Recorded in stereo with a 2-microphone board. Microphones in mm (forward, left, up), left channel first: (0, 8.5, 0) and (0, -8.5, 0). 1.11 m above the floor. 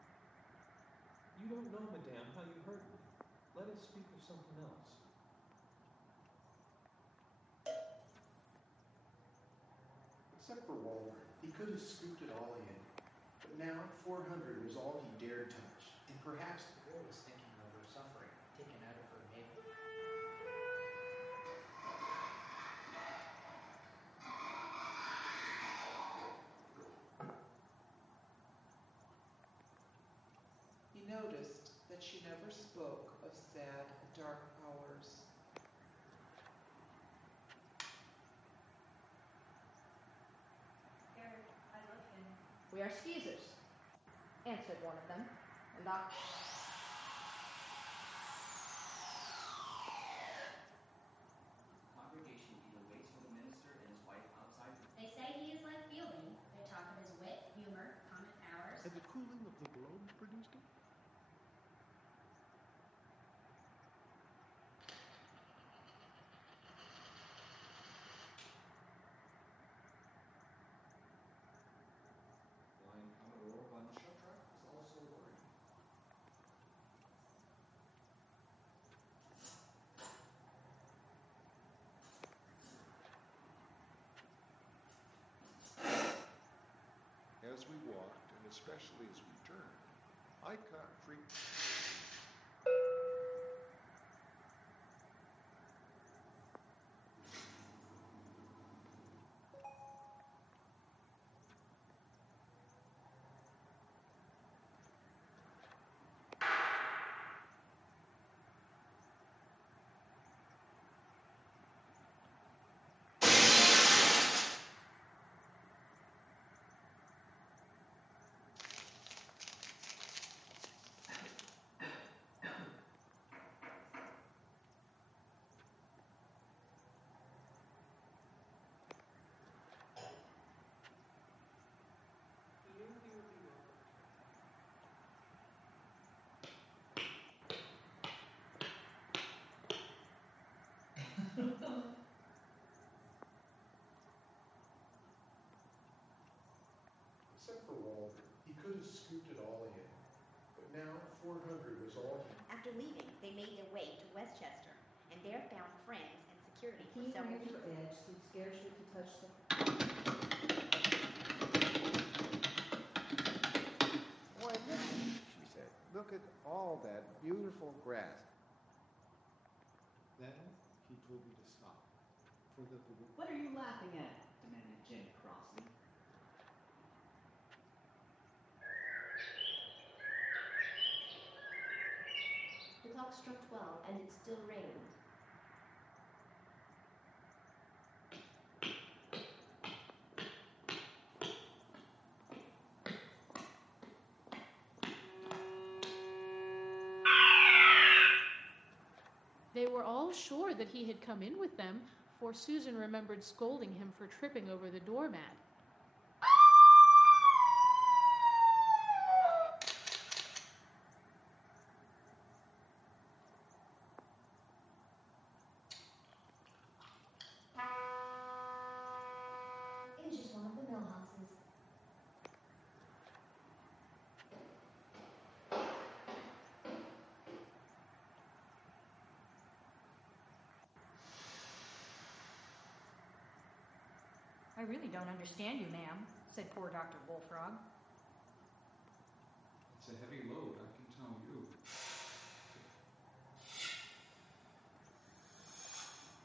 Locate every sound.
1.4 s a man speaking: 15° left (ahead or behind), 1.4 m
7.7 s a cowbell: 55° right (ahead or behind), 1.4 m
10.3 s a man speaking: 55° right (ahead or behind), 3.5 m
16.8 s a man speaking: 30° right (ahead or behind), 3.5 m
19.6 s a flute: 65° left (ahead or behind), 4 m
21.4 s a sliding door: 40° left (ahead or behind), 2.5 m
27.2 s knocking: 65° left (ahead or behind), 3.5 m
30.9 s a woman speaking: 35° right (ahead or behind), 3 m
37.8 s a ringtone: 40° left (ahead or behind), 1.5 m
41.1 s a woman speaking: 65° left (ahead or behind), 6.5 m
42.7 s a woman speaking: 70° left (ahead or behind), 0.9 m
46.1 s sawing: 80° left, 6 m
51.8 s a man speaking: 80° left, 6.5 m
55.0 s a woman speaking: 75° left (ahead or behind), 6 m
58.8 s a man speaking: 20° left (ahead or behind), 0.7 m
64.8 s a dropped coin: 50° right (ahead or behind), 3 m
68.4 s a snare drum: 70° left (ahead or behind), 6.5 m
72.8 s a man speaking: 5° right (ahead or behind), 3 m
79.2 s a cupboard door: 80° left, 6.5 m
85.8 s breathing: 30° right (ahead or behind), 0.5 m
87.4 s a man speaking: 5° left (ahead or behind), 1.0 m
91.3 s an explosion: 75° left (ahead or behind), 4.5 m
92.7 s a bell: 45° left (ahead or behind), 1.4 m
97.2 s a splash: 80° left, 6 m
99.5 s a ringtone: 40° left (ahead or behind), 1.2 m
106.4 s a gunshot: 40° left (ahead or behind), 1.1 m
113.2 s breaking glass: 15° left (ahead or behind), 0.9 m
118.6 s crumpling: 30° right (ahead or behind), 0.6 m
121.1 s a cough: 65° left (ahead or behind), 6.5 m
123.3 s knocking: 80° left, 6.5 m
130.0 s a clunk: 35° right (ahead or behind), 4 m
132.6 s a woman speaking: 60° left (ahead or behind), 3.5 m
136.4 s footsteps: 55° left (ahead or behind), 3 m
141.0 s a giggle: 55° left (ahead or behind), 4 m
147.3 s a man speaking: 50° left (ahead or behind), 4 m
152.5 s a woman speaking: 10° right (ahead or behind), 1.8 m
156.8 s a woman speaking: 75° left (ahead or behind), 1.7 m
159.5 s typing on a keyboard: 35° right (ahead or behind), 0.7 m
164.3 s a man speaking: 30° left (ahead or behind), 0.8 m
170.2 s a man speaking: 30° left (ahead or behind), 1.3 m
173.2 s a man speaking: 55° left (ahead or behind), 1.6 m
178.6 s a bird: 15° left (ahead or behind), 2.5 m
182.8 s a woman speaking: 10° left (ahead or behind), 2.5 m
188.1 s footsteps: 65° left (ahead or behind), 5 m; by 195.9 s 40° left (ahead or behind), 1.5 m
195.0 s a violin: 75° left (ahead or behind), 2.5 m
197.1 s a fire alarm: 60° right (ahead or behind), 2.5 m
199.5 s a woman speaking: 25° right (ahead or behind), 0.5 m
206.2 s a scream: 30° right (ahead or behind), 0.6 m
209.6 s a camera shutter: 20° left (ahead or behind), 0.8 m
215.7 s chewing: 30° right (ahead or behind), 1.6 m
217.5 s a trumpet: 40° left (ahead or behind), 2.5 m
220.0 s a woman speaking: 90° left, 5 m
224.3 s footsteps: 80° left, 5.5 m; by 227.4 s 75° left (ahead or behind), 5 m
230.9 s frying: 65° left (ahead or behind), 6 m
234.6 s a woman speaking: 70° left (ahead or behind), 1.1 m
239.7 s a man speaking: 40° left (ahead or behind), 2.5 m
241.6 s a whoosh: 60° left (ahead or behind), 4.5 m